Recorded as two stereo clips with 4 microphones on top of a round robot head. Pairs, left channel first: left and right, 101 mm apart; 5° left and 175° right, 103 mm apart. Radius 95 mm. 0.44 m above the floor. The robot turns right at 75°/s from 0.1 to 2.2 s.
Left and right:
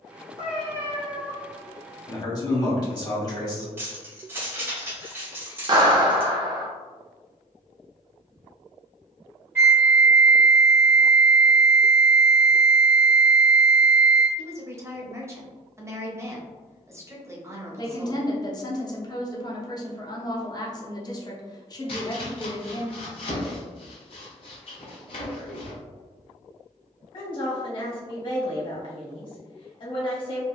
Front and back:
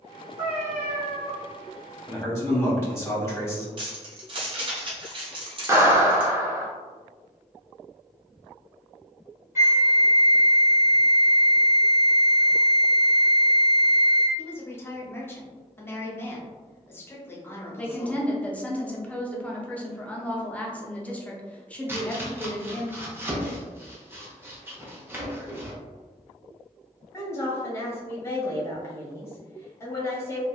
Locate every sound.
0.4 s a cat meowing: 15° right, 1.8 m; by 1.3 s 55° left, 1.8 m
2.1 s a man speaking: 50° left, 1.6 m; by 3.7 s 60° left, 1.6 m
3.8 s keys jangling: 155° right, 1.0 m
5.7 s a clap: 120° right, 0.7 m
9.6 s a flute: 140° right, 1.3 m
14.4 s a woman speaking: 45° right, 1.0 m
17.8 s a woman speaking: 80° left, 0.9 m
21.9 s chopping: 115° left, 0.9 m
27.1 s a woman speaking: 70° left, 1.6 m